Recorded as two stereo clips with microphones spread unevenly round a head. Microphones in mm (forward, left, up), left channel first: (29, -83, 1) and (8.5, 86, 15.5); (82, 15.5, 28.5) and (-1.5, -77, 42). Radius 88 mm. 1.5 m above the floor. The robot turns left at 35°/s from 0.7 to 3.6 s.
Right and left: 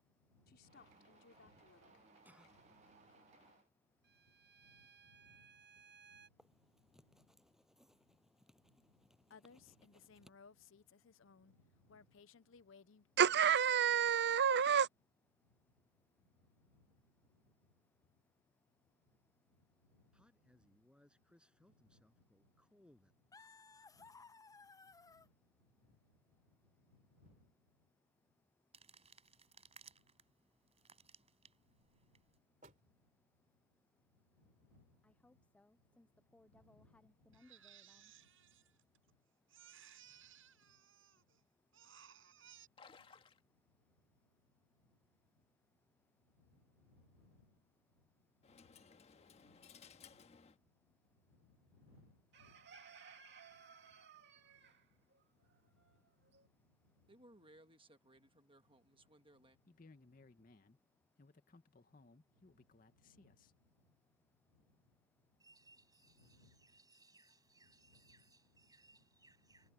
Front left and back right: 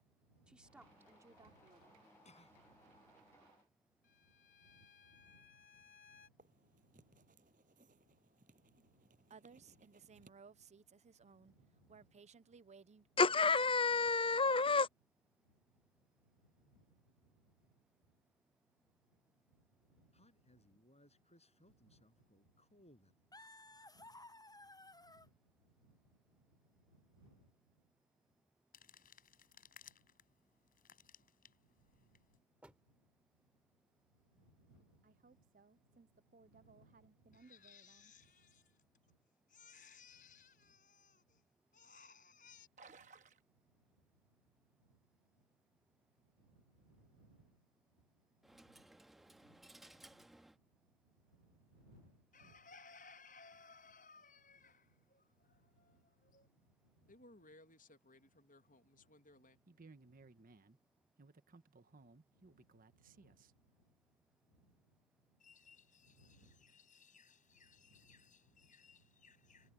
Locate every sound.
0.5 s a woman speaking: 50° right; by 2.1 s 100° right
2.2 s a cough: 20° left; by 2.6 s 5° left
4.0 s a violin: 70° left
6.4 s writing: 175° right
9.3 s a woman speaking: 100° right
13.2 s a scream: 85° left
20.1 s a man speaking: 15° left
23.3 s laughter: 10° right
28.7 s crumpling: 45° left
32.6 s a door slam: 145° left
35.0 s a woman speaking: 165° right
37.3 s a baby crying: 90° left
42.8 s a splash: 145° right
48.4 s a dropped coin: 55° right
52.3 s a bird: 75° left
57.1 s a man speaking: 35° left
59.7 s a man speaking: 130° right
65.4 s a bird: 30° left